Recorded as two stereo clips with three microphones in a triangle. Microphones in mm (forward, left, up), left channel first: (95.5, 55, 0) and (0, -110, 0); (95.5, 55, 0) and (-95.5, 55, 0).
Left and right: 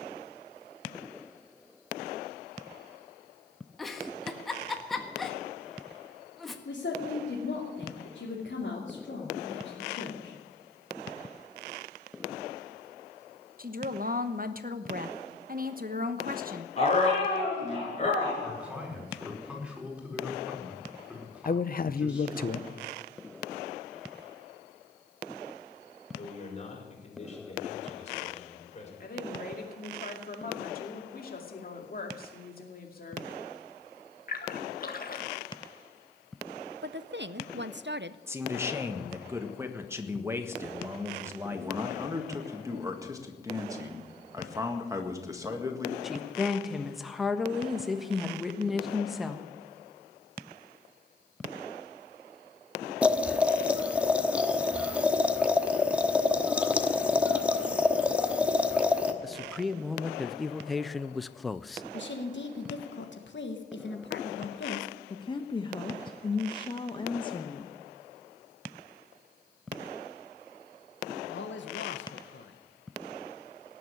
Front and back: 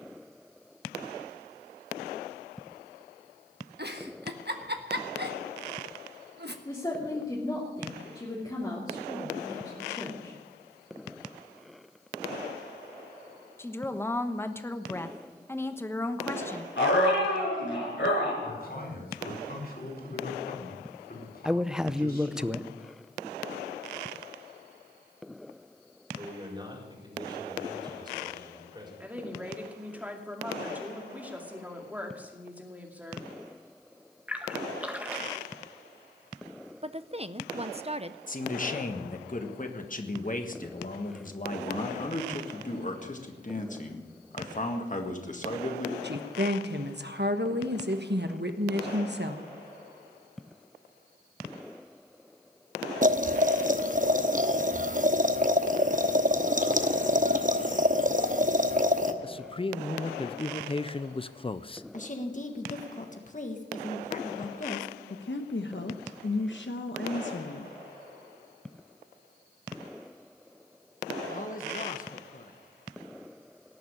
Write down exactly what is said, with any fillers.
We certainly did not think that you would come out strong after the church. She drew a long mud turtle breath and answered her own question. I would have you look to it. At any rate, it can be tried for a month or two, but we shall see how it works, musingly observed. But the thing, once started, seemed a shame that good equipment should be wasted along with his life. When I undertook to do artistic dancing, I found I was decidedly... She thanked him as heartily as if he had written it himself. The supreme moment of evocation was close. It should indeed be difficult to please if an apartment like this. It can't be helped, and you shall answer me.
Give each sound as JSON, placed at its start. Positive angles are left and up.
{"t": 3.8, "sound": "a giggle", "azimuth_deg": 150, "distance_m": 1.3}
{"t": 6.7, "sound": "a woman speaking", "azimuth_deg": 70, "distance_m": 3.0}
{"t": 13.6, "sound": "a woman speaking", "azimuth_deg": -75, "distance_m": 1.0}
{"t": 16.8, "sound": "a dog barking", "azimuth_deg": 5, "distance_m": 6.5}
{"t": 18.4, "sound": "a man speaking", "azimuth_deg": -35, "distance_m": 4.5}
{"t": 21.4, "sound": "a man speaking", "azimuth_deg": 95, "distance_m": 0.7}
{"t": 26.2, "sound": "a man speaking", "azimuth_deg": 115, "distance_m": 4.5}
{"t": 29.0, "sound": "a woman speaking", "azimuth_deg": 100, "distance_m": 2.5}
{"t": 34.3, "sound": "a splash", "azimuth_deg": 95, "distance_m": 1.7}
{"t": 36.8, "sound": "a woman speaking", "azimuth_deg": -125, "distance_m": 0.6}
{"t": 38.3, "sound": "a man speaking", "azimuth_deg": -45, "distance_m": 1.4}
{"t": 41.5, "sound": "a man speaking", "azimuth_deg": -45, "distance_m": 1.9}
{"t": 46.0, "sound": "a woman speaking", "azimuth_deg": 150, "distance_m": 1.3}
{"t": 53.0, "sound": "boiling", "azimuth_deg": 160, "distance_m": 0.9}
{"t": 59.2, "sound": "a man speaking", "azimuth_deg": -30, "distance_m": 0.5}
{"t": 61.9, "sound": "a woman speaking", "azimuth_deg": 50, "distance_m": 1.5}
{"t": 65.1, "sound": "a woman speaking", "azimuth_deg": -5, "distance_m": 0.9}
{"t": 71.3, "sound": "a man speaking", "azimuth_deg": 45, "distance_m": 1.1}